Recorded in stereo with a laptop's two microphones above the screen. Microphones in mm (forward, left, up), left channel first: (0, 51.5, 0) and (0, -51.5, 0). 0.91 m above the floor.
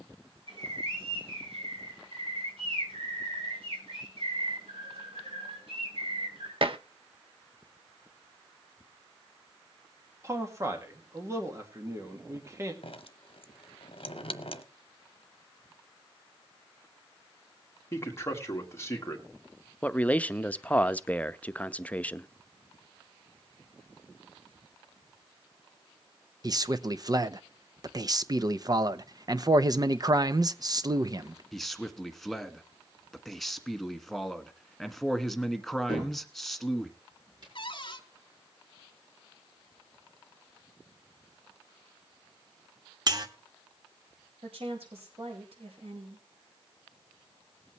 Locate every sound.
0.5 s a bird: 70° right (ahead or behind), 4 m
6.6 s dishes clattering: 60° right (ahead or behind), 0.9 m
10.2 s a man speaking: 30° right (ahead or behind), 1.6 m
12.8 s dripping: 60° left (ahead or behind), 0.9 m
17.9 s a man speaking: 30° left (ahead or behind), 1.7 m
19.8 s a man speaking: 15° left (ahead or behind), 0.6 m
26.4 s a man speaking: 40° right (ahead or behind), 0.6 m
31.5 s a man speaking: centre (ahead or behind), 1.6 m
35.9 s a cupboard door: 45° right (ahead or behind), 5 m
37.5 s a cupboard door: 50° left (ahead or behind), 0.8 m
43.1 s a buzzer: 45° right (ahead or behind), 1.5 m
44.4 s a woman speaking: 70° right (ahead or behind), 5 m